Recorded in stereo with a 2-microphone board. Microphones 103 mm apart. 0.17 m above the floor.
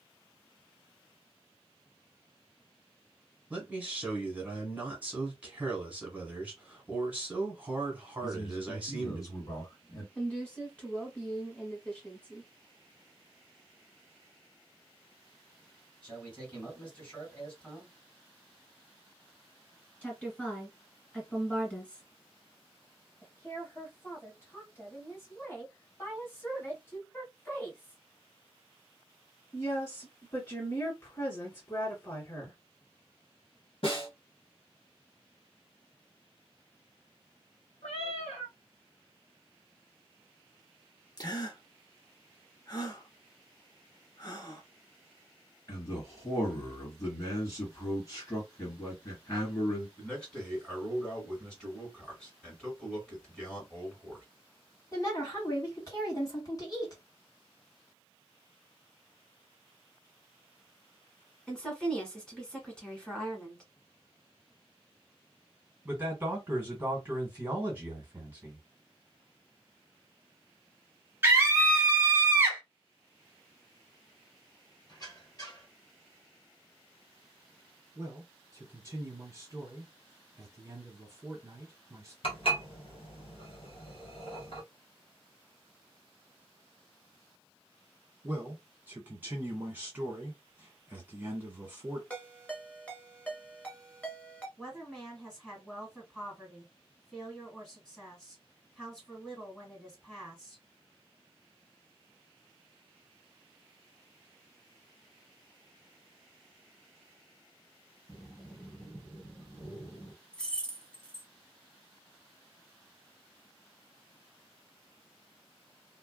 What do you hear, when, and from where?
3.5 s a man speaking: 15° right (ahead or behind), 1.1 m
8.2 s a man speaking: 35° left (ahead or behind), 1.9 m
10.2 s a woman speaking: 10° left (ahead or behind), 1.2 m
16.0 s a man speaking: 10° left (ahead or behind), 2 m
20.0 s a woman speaking: 10° left (ahead or behind), 1.6 m
23.2 s a woman speaking: 20° left (ahead or behind), 1.1 m
29.5 s a woman speaking: 30° left (ahead or behind), 1.4 m
33.8 s a snare drum: 60° left (ahead or behind), 1.7 m
37.8 s a cat meowing: 75° left (ahead or behind), 0.8 m
41.2 s a gasp: 40° left (ahead or behind), 0.8 m
45.7 s a man speaking: 30° left (ahead or behind), 1.7 m
50.0 s a man speaking: 5° left (ahead or behind), 1.7 m
54.9 s a woman speaking: 35° left (ahead or behind), 1.9 m
61.5 s a woman speaking: 10° left (ahead or behind), 1.3 m
65.8 s a man speaking: 20° right (ahead or behind), 1.6 m
71.2 s a scream: 25° right (ahead or behind), 1.1 m
74.9 s a squeak: 40° left (ahead or behind), 1.1 m
78.0 s a man speaking: 30° right (ahead or behind), 1.7 m
82.2 s dishes clattering: 60° left (ahead or behind), 1.6 m
88.2 s a man speaking: 20° right (ahead or behind), 1.4 m
92.1 s a ringtone: 15° left (ahead or behind), 0.9 m
94.6 s a woman speaking: 5° left (ahead or behind), 2 m
108.1 s breathing: 15° right (ahead or behind), 1.0 m
110.3 s keys jangling: 10° left (ahead or behind), 0.9 m